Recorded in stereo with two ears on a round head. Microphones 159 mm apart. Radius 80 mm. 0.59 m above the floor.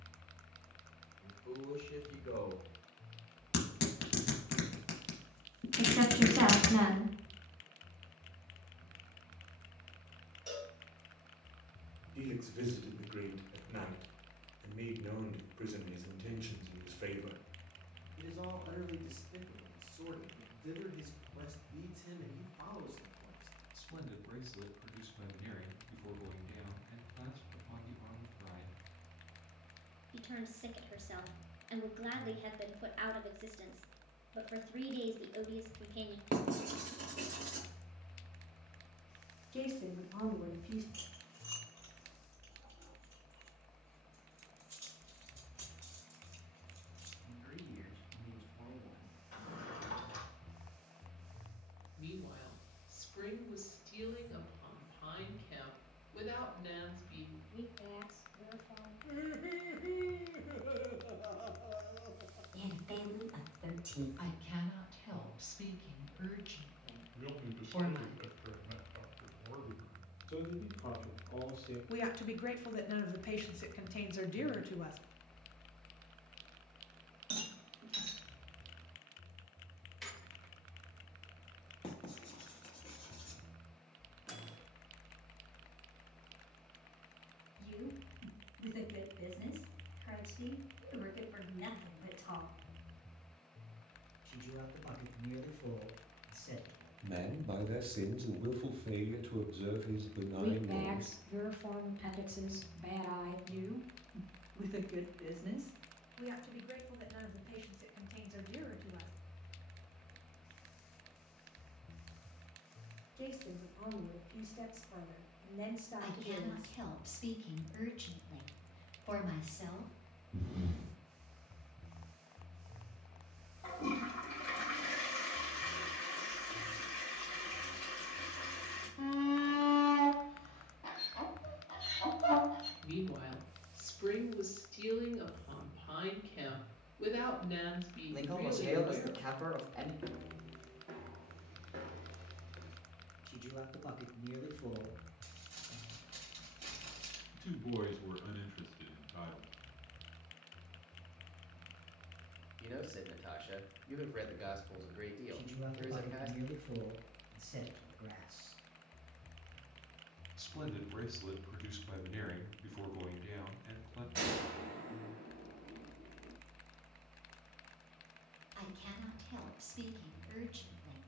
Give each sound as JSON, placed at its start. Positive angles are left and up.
{"t": 1.2, "sound": "a man speaking", "side_deg": 60, "distance_m": 1.4}
{"t": 3.5, "sound": "tearing paper", "side_deg": 65, "distance_m": 0.8}
{"t": 5.8, "sound": "a woman speaking", "side_deg": -15, "distance_m": 1.2}
{"t": 10.5, "sound": "a cowbell", "side_deg": 0, "distance_m": 1.0}
{"t": 12.2, "sound": "a man speaking", "side_deg": -40, "distance_m": 1.4}
{"t": 18.2, "sound": "a man speaking", "side_deg": -45, "distance_m": 1.8}
{"t": 23.7, "sound": "a man speaking", "side_deg": 35, "distance_m": 3.0}
{"t": 30.1, "sound": "a woman speaking", "side_deg": -40, "distance_m": 0.9}
{"t": 36.3, "sound": "writing", "side_deg": -40, "distance_m": 0.8}
{"t": 39.5, "sound": "a woman speaking", "side_deg": 0, "distance_m": 1.3}
{"t": 40.9, "sound": "cutlery clinking", "side_deg": -15, "distance_m": 1.7}
{"t": 47.2, "sound": "a man speaking", "side_deg": 60, "distance_m": 3.0}
{"t": 49.3, "sound": "a drawer", "side_deg": 50, "distance_m": 1.9}
{"t": 52.0, "sound": "a woman speaking", "side_deg": 50, "distance_m": 1.5}
{"t": 57.5, "sound": "a woman speaking", "side_deg": 40, "distance_m": 3.0}
{"t": 59.0, "sound": "laughter", "side_deg": 30, "distance_m": 1.0}
{"t": 62.5, "sound": "a woman speaking", "side_deg": -5, "distance_m": 2.0}
{"t": 64.2, "sound": "a woman speaking", "side_deg": 5, "distance_m": 1.6}
{"t": 67.1, "sound": "a man speaking", "side_deg": -40, "distance_m": 1.9}
{"t": 70.3, "sound": "a man speaking", "side_deg": 50, "distance_m": 2.0}
{"t": 71.9, "sound": "a woman speaking", "side_deg": 45, "distance_m": 0.8}
{"t": 77.3, "sound": "a rattle", "side_deg": -30, "distance_m": 0.7}
{"t": 80.0, "sound": "a squeak", "side_deg": 0, "distance_m": 0.5}
{"t": 81.8, "sound": "writing", "side_deg": 30, "distance_m": 1.2}
{"t": 84.3, "sound": "a microwave", "side_deg": 0, "distance_m": 0.7}
{"t": 87.6, "sound": "a woman speaking", "side_deg": 65, "distance_m": 2.5}
{"t": 94.2, "sound": "a man speaking", "side_deg": 50, "distance_m": 2.0}
{"t": 97.0, "sound": "a man speaking", "side_deg": -30, "distance_m": 0.8}
{"t": 100.4, "sound": "a woman speaking", "side_deg": -10, "distance_m": 1.1}
{"t": 103.5, "sound": "a woman speaking", "side_deg": -5, "distance_m": 1.4}
{"t": 106.2, "sound": "a woman speaking", "side_deg": 0, "distance_m": 1.0}
{"t": 113.2, "sound": "a woman speaking", "side_deg": 25, "distance_m": 2.5}
{"t": 116.0, "sound": "a woman speaking", "side_deg": 40, "distance_m": 2.5}
{"t": 120.3, "sound": "breathing", "side_deg": 0, "distance_m": 0.8}
{"t": 123.6, "sound": "a toilet flushing", "side_deg": 40, "distance_m": 2.5}
{"t": 129.0, "sound": "a shout", "side_deg": 35, "distance_m": 1.2}
{"t": 132.8, "sound": "a woman speaking", "side_deg": 50, "distance_m": 2.0}
{"t": 138.1, "sound": "a man speaking", "side_deg": -5, "distance_m": 1.2}
{"t": 140.0, "sound": "footsteps", "side_deg": -15, "distance_m": 1.5}
{"t": 143.2, "sound": "a man speaking", "side_deg": 25, "distance_m": 1.0}
{"t": 145.2, "sound": "crumpling", "side_deg": -35, "distance_m": 1.1}
{"t": 147.3, "sound": "a man speaking", "side_deg": 45, "distance_m": 1.4}
{"t": 152.6, "sound": "a man speaking", "side_deg": -5, "distance_m": 0.9}
{"t": 155.3, "sound": "a man speaking", "side_deg": -50, "distance_m": 0.9}
{"t": 160.4, "sound": "a man speaking", "side_deg": 0, "distance_m": 1.2}
{"t": 164.2, "sound": "a gunshot", "side_deg": -50, "distance_m": 1.3}
{"t": 168.6, "sound": "a woman speaking", "side_deg": -35, "distance_m": 1.3}